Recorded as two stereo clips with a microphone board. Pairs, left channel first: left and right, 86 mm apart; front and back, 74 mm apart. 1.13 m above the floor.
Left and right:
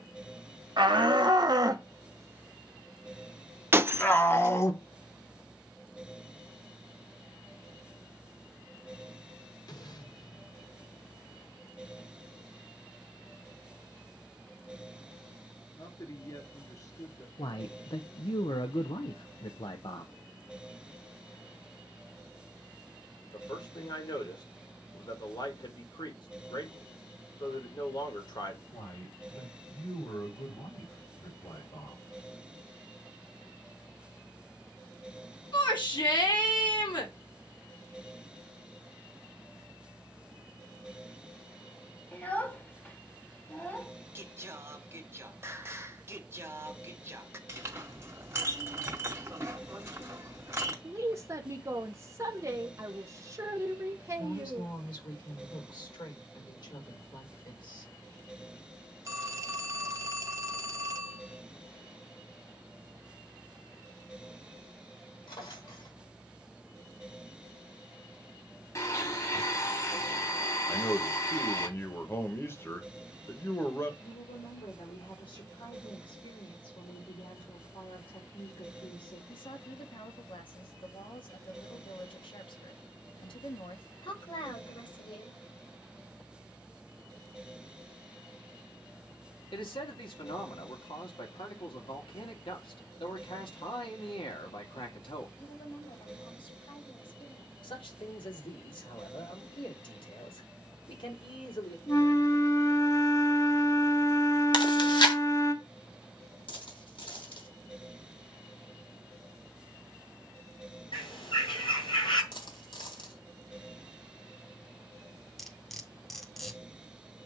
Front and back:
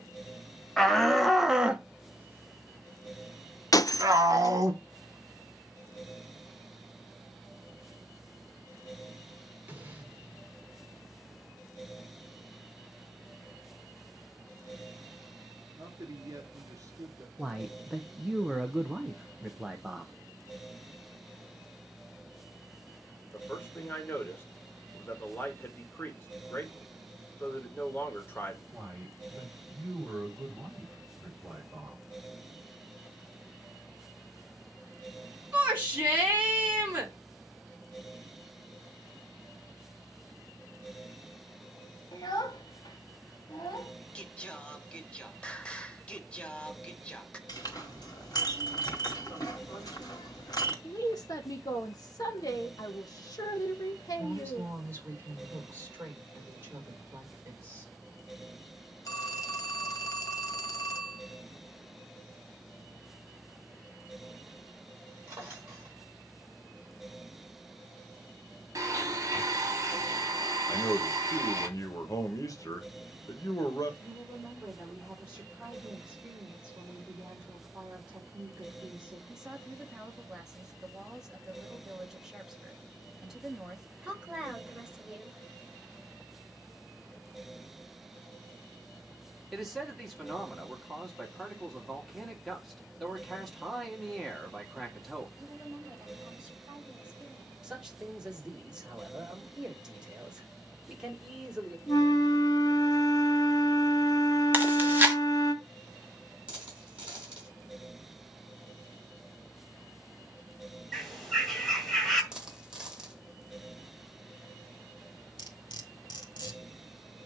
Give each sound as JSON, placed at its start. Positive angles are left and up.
{"t": 0.8, "sound": "a shout", "azimuth_deg": -85, "distance_m": 1.3}
{"t": 3.7, "sound": "breaking glass", "azimuth_deg": -30, "distance_m": 0.5}
{"t": 9.7, "sound": "an explosion", "azimuth_deg": 115, "distance_m": 1.3}
{"t": 15.8, "sound": "a man speaking", "azimuth_deg": 140, "distance_m": 3.0}
{"t": 17.4, "sound": "a man speaking", "azimuth_deg": 95, "distance_m": 0.8}
{"t": 23.3, "sound": "a man speaking", "azimuth_deg": 60, "distance_m": 1.5}
{"t": 28.7, "sound": "a man speaking", "azimuth_deg": 90, "distance_m": 3.0}
{"t": 35.5, "sound": "a shout", "azimuth_deg": 115, "distance_m": 4.0}
{"t": 42.1, "sound": "a child speaking", "azimuth_deg": 15, "distance_m": 1.5}
{"t": 44.1, "sound": "singing", "azimuth_deg": -65, "distance_m": 0.9}
{"t": 47.5, "sound": "a clink", "azimuth_deg": -30, "distance_m": 2.5}
{"t": 50.8, "sound": "a woman speaking", "azimuth_deg": -35, "distance_m": 1.0}
{"t": 54.2, "sound": "a woman speaking", "azimuth_deg": 120, "distance_m": 3.5}
{"t": 59.0, "sound": "a phone ringing", "azimuth_deg": -40, "distance_m": 1.3}
{"t": 65.3, "sound": "a drawer", "azimuth_deg": 115, "distance_m": 5.5}
{"t": 68.8, "sound": "a blender", "azimuth_deg": 135, "distance_m": 2.5}
{"t": 70.7, "sound": "a man speaking", "azimuth_deg": 30, "distance_m": 1.5}
{"t": 74.0, "sound": "a woman speaking", "azimuth_deg": 105, "distance_m": 4.0}
{"t": 79.3, "sound": "a woman speaking", "azimuth_deg": 95, "distance_m": 1.8}
{"t": 84.0, "sound": "a woman speaking", "azimuth_deg": 105, "distance_m": 4.0}
{"t": 89.5, "sound": "a man speaking", "azimuth_deg": 90, "distance_m": 2.0}
{"t": 95.4, "sound": "a woman speaking", "azimuth_deg": 110, "distance_m": 5.5}
{"t": 97.6, "sound": "a man speaking", "azimuth_deg": 100, "distance_m": 2.5}
{"t": 101.9, "sound": "a flute", "azimuth_deg": 35, "distance_m": 1.3}
{"t": 104.5, "sound": "chewing", "azimuth_deg": 115, "distance_m": 1.2}
{"t": 106.5, "sound": "a dropped coin", "azimuth_deg": 110, "distance_m": 4.5}
{"t": 110.9, "sound": "a bird", "azimuth_deg": 90, "distance_m": 2.5}
{"t": 112.3, "sound": "a dropped coin", "azimuth_deg": 100, "distance_m": 2.0}
{"t": 115.4, "sound": "cutlery clinking", "azimuth_deg": 0, "distance_m": 1.6}